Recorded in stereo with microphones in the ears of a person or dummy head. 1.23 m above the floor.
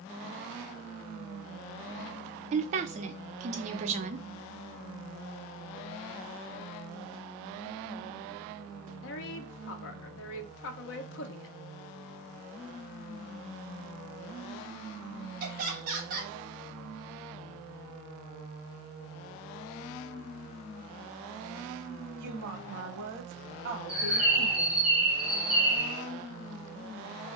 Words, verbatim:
"And fasten it," continued Brujon. Very proper, very proper way of putting it. You mark my words, I'll be eaten.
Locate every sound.
2.5 s a woman speaking: 35° right (ahead or behind), 0.5 m
9.0 s a woman speaking: 70° left (ahead or behind), 0.6 m
15.4 s laughter: 40° right (ahead or behind), 1.5 m
22.2 s a woman speaking: 65° right (ahead or behind), 0.6 m
23.9 s a bird: centre (ahead or behind), 1.2 m